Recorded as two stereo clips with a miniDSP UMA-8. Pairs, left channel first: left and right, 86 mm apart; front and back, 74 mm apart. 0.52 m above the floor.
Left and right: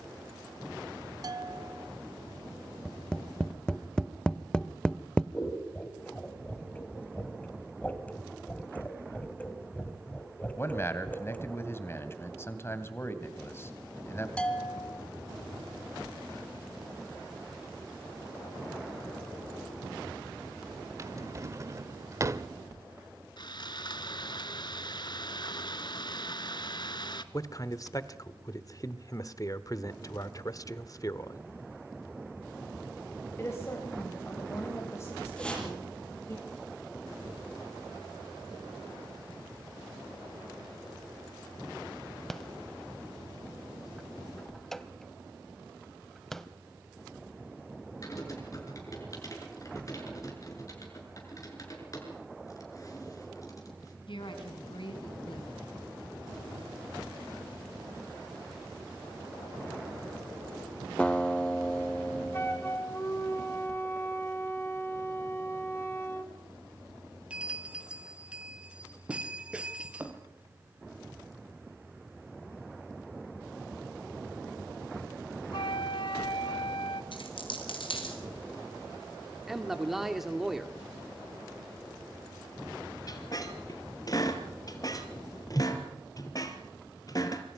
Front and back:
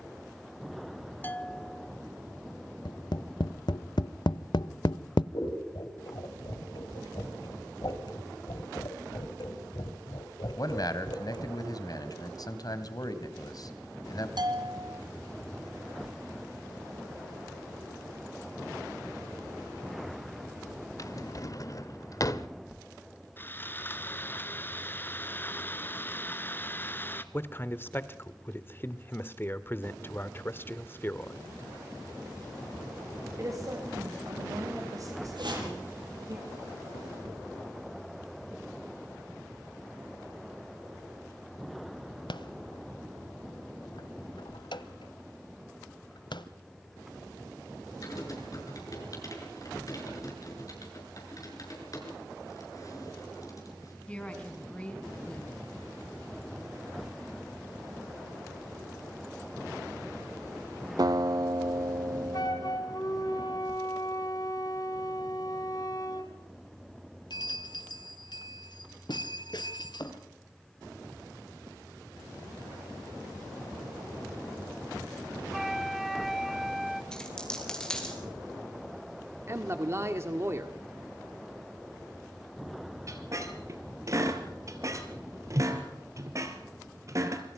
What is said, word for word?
One matter connected with his management sometimes worried Nicholas, and that What kind of spectacle would its hidden hemisphere present to our terrestrial spheroid? It is certain that on the morning of the sixth of June, here I can breathe. M. Laboulaye is a lawyer.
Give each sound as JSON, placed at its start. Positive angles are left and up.
{"t": 1.2, "sound": "a bell", "azimuth_deg": -60, "distance_m": 1.1}
{"t": 2.9, "sound": "tapping", "azimuth_deg": 10, "distance_m": 0.5}
{"t": 5.3, "sound": "scissors", "azimuth_deg": 15, "distance_m": 2.5}
{"t": 10.6, "sound": "a man speaking", "azimuth_deg": 30, "distance_m": 2.5}
{"t": 14.4, "sound": "a bell", "azimuth_deg": 165, "distance_m": 3.0}
{"t": 21.0, "sound": "a drawer", "azimuth_deg": -40, "distance_m": 0.9}
{"t": 23.4, "sound": "sawing", "azimuth_deg": 60, "distance_m": 1.2}
{"t": 27.3, "sound": "a man speaking", "azimuth_deg": 50, "distance_m": 1.3}
{"t": 33.4, "sound": "a woman speaking", "azimuth_deg": 145, "distance_m": 3.5}
{"t": 35.4, "sound": "a whoosh", "azimuth_deg": 165, "distance_m": 10.0}
{"t": 42.3, "sound": "a rattle", "azimuth_deg": 5, "distance_m": 1.1}
{"t": 48.0, "sound": "typing on a keyboard", "azimuth_deg": 40, "distance_m": 6.5}
{"t": 54.1, "sound": "a woman speaking", "azimuth_deg": 75, "distance_m": 4.5}
{"t": 61.0, "sound": "a guitar", "azimuth_deg": 165, "distance_m": 0.7}
{"t": 62.3, "sound": "a flute", "azimuth_deg": 30, "distance_m": 3.0}
{"t": 67.3, "sound": "a bell", "azimuth_deg": -15, "distance_m": 1.8}
{"t": 69.8, "sound": "a thud", "azimuth_deg": -25, "distance_m": 3.0}
{"t": 75.5, "sound": "a flute", "azimuth_deg": 90, "distance_m": 1.2}
{"t": 77.1, "sound": "a dropped coin", "azimuth_deg": 80, "distance_m": 4.5}
{"t": 79.5, "sound": "a man speaking", "azimuth_deg": -175, "distance_m": 1.5}
{"t": 83.1, "sound": "a squeak", "azimuth_deg": 135, "distance_m": 2.5}